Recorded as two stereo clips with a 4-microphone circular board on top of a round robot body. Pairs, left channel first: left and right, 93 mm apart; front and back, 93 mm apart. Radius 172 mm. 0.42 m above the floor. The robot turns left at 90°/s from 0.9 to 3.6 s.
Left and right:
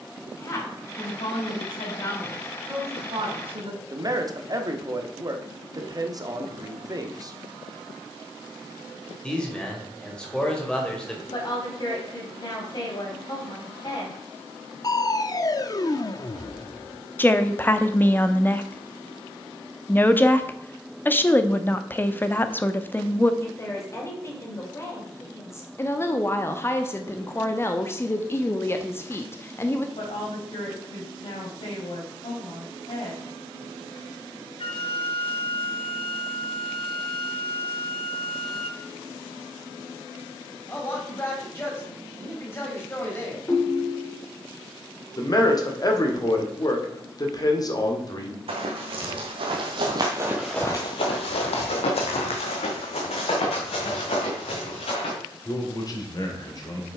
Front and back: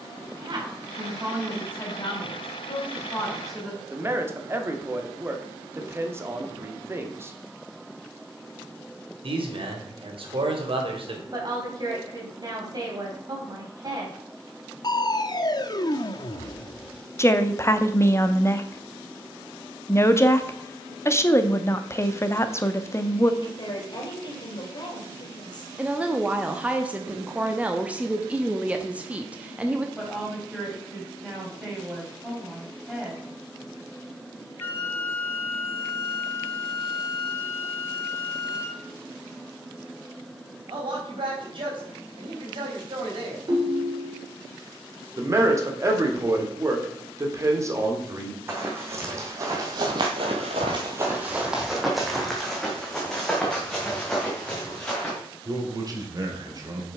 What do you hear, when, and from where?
0.3 s a woman speaking: 145° left, 3 m; by 3.8 s 95° right, 3 m
3.9 s a man speaking: 125° right, 1.4 m
9.2 s a man speaking: 170° left, 2 m
11.3 s a woman speaking: 135° left, 3 m
14.8 s crushing: 45° left, 0.6 m
17.2 s a woman speaking: 35° left, 0.9 m
23.4 s a woman speaking: 35° left, 3 m
25.8 s a woman speaking: 120° left, 1.0 m
30.0 s a woman speaking: 100° left, 3.5 m
34.6 s a flute: 70° left, 1.5 m
40.7 s a man speaking: 155° left, 4 m
43.5 s a ringtone: 150° left, 1.7 m
45.2 s a man speaking: 130° left, 1.8 m
48.5 s running footsteps: 115° right, 1.5 m; by 55.2 s 80° left, 3 m
55.5 s a man speaking: 135° left, 2 m